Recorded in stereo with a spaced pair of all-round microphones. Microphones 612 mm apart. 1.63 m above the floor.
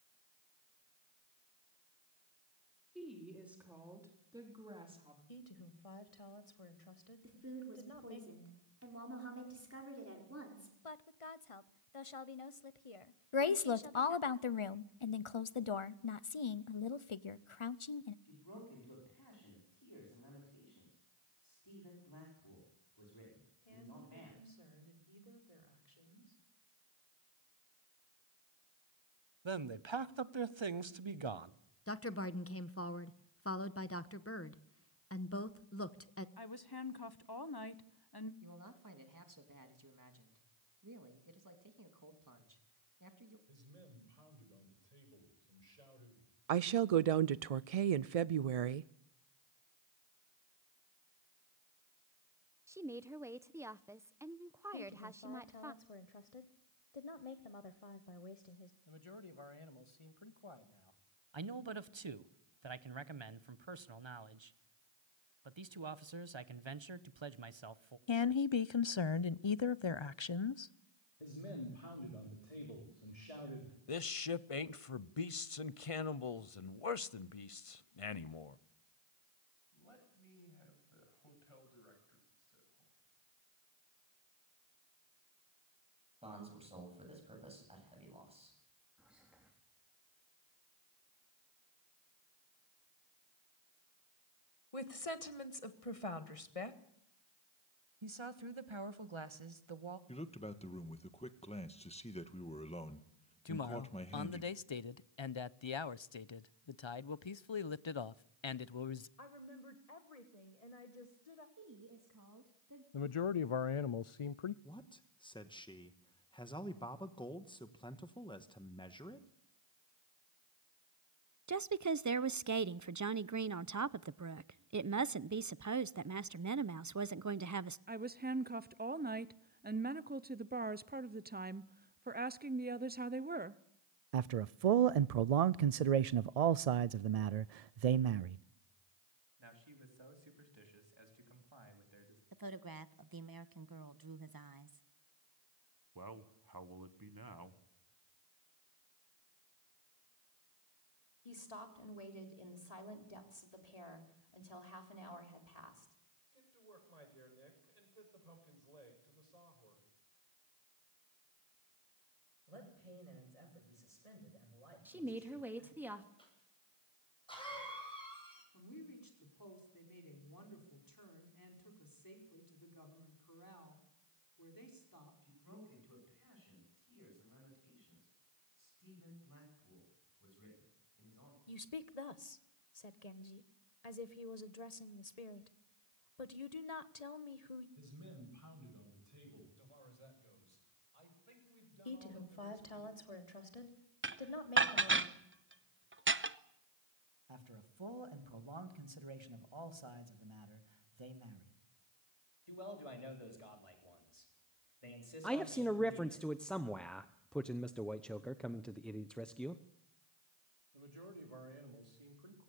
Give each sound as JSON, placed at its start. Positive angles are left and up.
{"t": 3.0, "sound": "a woman speaking", "side_deg": 0, "distance_m": 4.5}
{"t": 5.3, "sound": "a woman speaking", "side_deg": 65, "distance_m": 2.5}
{"t": 7.2, "sound": "a woman speaking", "side_deg": -25, "distance_m": 5.0}
{"t": 10.8, "sound": "a woman speaking", "side_deg": 60, "distance_m": 1.0}
{"t": 13.3, "sound": "a woman speaking", "side_deg": 55, "distance_m": 0.7}
{"t": 18.2, "sound": "a man speaking", "side_deg": 40, "distance_m": 5.0}
{"t": 23.6, "sound": "a woman speaking", "side_deg": 70, "distance_m": 5.0}
{"t": 29.4, "sound": "a man speaking", "side_deg": -50, "distance_m": 0.9}
{"t": 31.9, "sound": "a woman speaking", "side_deg": 20, "distance_m": 1.1}
{"t": 36.4, "sound": "a woman speaking", "side_deg": 40, "distance_m": 1.2}
{"t": 38.4, "sound": "a man speaking", "side_deg": -30, "distance_m": 3.0}
{"t": 43.5, "sound": "a man speaking", "side_deg": -80, "distance_m": 5.5}
{"t": 46.5, "sound": "a woman speaking", "side_deg": -70, "distance_m": 0.6}
{"t": 52.7, "sound": "a woman speaking", "side_deg": -5, "distance_m": 0.7}
{"t": 54.7, "sound": "a woman speaking", "side_deg": 70, "distance_m": 1.2}
{"t": 58.9, "sound": "a man speaking", "side_deg": 50, "distance_m": 1.9}
{"t": 61.3, "sound": "a man speaking", "side_deg": -45, "distance_m": 1.0}
{"t": 68.1, "sound": "a woman speaking", "side_deg": 50, "distance_m": 0.6}
{"t": 71.2, "sound": "a man speaking", "side_deg": 75, "distance_m": 3.5}
{"t": 73.9, "sound": "a man speaking", "side_deg": 60, "distance_m": 0.8}
{"t": 79.7, "sound": "a man speaking", "side_deg": 55, "distance_m": 8.5}
{"t": 86.2, "sound": "a man speaking", "side_deg": -10, "distance_m": 9.0}
{"t": 89.0, "sound": "whispering", "side_deg": 0, "distance_m": 3.0}
{"t": 94.7, "sound": "a woman speaking", "side_deg": 65, "distance_m": 1.7}
{"t": 98.0, "sound": "a woman speaking", "side_deg": -50, "distance_m": 1.5}
{"t": 100.1, "sound": "a man speaking", "side_deg": 10, "distance_m": 1.4}
{"t": 103.5, "sound": "a man speaking", "side_deg": 50, "distance_m": 0.6}
{"t": 109.2, "sound": "a woman speaking", "side_deg": 75, "distance_m": 1.8}
{"t": 111.6, "sound": "a woman speaking", "side_deg": -30, "distance_m": 2.5}
{"t": 112.9, "sound": "a man speaking", "side_deg": 60, "distance_m": 0.5}
{"t": 114.7, "sound": "a man speaking", "side_deg": 10, "distance_m": 1.1}
{"t": 121.5, "sound": "a woman speaking", "side_deg": -30, "distance_m": 0.5}
{"t": 127.9, "sound": "a woman speaking", "side_deg": -15, "distance_m": 0.6}
{"t": 134.1, "sound": "a man speaking", "side_deg": -75, "distance_m": 0.6}
{"t": 139.4, "sound": "a man speaking", "side_deg": -45, "distance_m": 3.5}
{"t": 142.3, "sound": "a woman speaking", "side_deg": -35, "distance_m": 1.1}
{"t": 145.9, "sound": "a man speaking", "side_deg": -35, "distance_m": 1.5}
{"t": 151.2, "sound": "a woman speaking", "side_deg": 80, "distance_m": 3.5}
{"t": 156.3, "sound": "a man speaking", "side_deg": -85, "distance_m": 7.0}
{"t": 162.5, "sound": "a man speaking", "side_deg": -70, "distance_m": 8.0}
{"t": 164.8, "sound": "a woman speaking", "side_deg": -5, "distance_m": 2.0}
{"t": 166.2, "sound": "a cough", "side_deg": 10, "distance_m": 10.0}
{"t": 168.5, "sound": "a woman speaking", "side_deg": 35, "distance_m": 5.0}
{"t": 175.2, "sound": "a man speaking", "side_deg": 30, "distance_m": 9.0}
{"t": 181.5, "sound": "a woman speaking", "side_deg": 85, "distance_m": 1.5}
{"t": 187.8, "sound": "a man speaking", "side_deg": -30, "distance_m": 8.5}
{"t": 189.6, "sound": "a man speaking", "side_deg": -55, "distance_m": 6.5}
{"t": 191.8, "sound": "a woman speaking", "side_deg": 75, "distance_m": 3.0}
{"t": 194.0, "sound": "dishes clattering", "side_deg": -20, "distance_m": 0.7}
{"t": 197.3, "sound": "a man speaking", "side_deg": -50, "distance_m": 2.5}
{"t": 202.5, "sound": "a man speaking", "side_deg": 55, "distance_m": 4.0}
{"t": 205.2, "sound": "a man speaking", "side_deg": 0, "distance_m": 0.8}
{"t": 210.7, "sound": "a man speaking", "side_deg": -80, "distance_m": 3.5}